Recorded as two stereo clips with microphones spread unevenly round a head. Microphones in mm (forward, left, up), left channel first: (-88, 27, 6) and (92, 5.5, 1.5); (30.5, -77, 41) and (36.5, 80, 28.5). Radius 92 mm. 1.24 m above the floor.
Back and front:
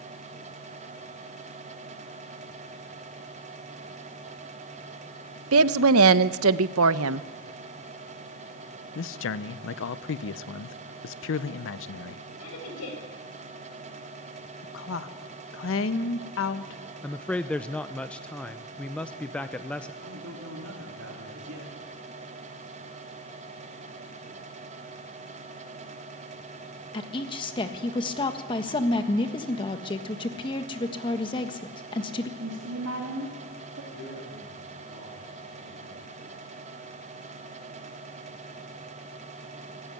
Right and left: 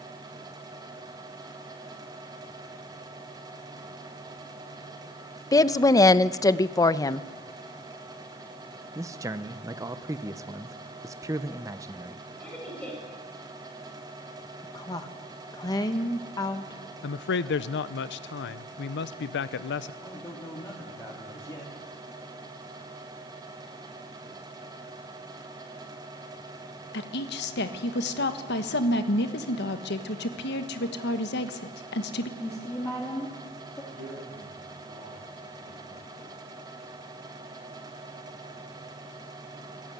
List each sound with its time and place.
5.5 s a woman speaking: 25° right, 0.7 m
8.9 s a man speaking: 160° left, 0.7 m
12.4 s a woman speaking: 175° right, 6.5 m
14.6 s a woman speaking: 165° right, 1.4 m
17.0 s a man speaking: 100° right, 0.5 m
20.0 s a man speaking: 20° right, 3 m
26.9 s a woman speaking: 120° right, 1.4 m
32.4 s a woman speaking: 15° right, 3 m
33.9 s a man speaking: 150° left, 10 m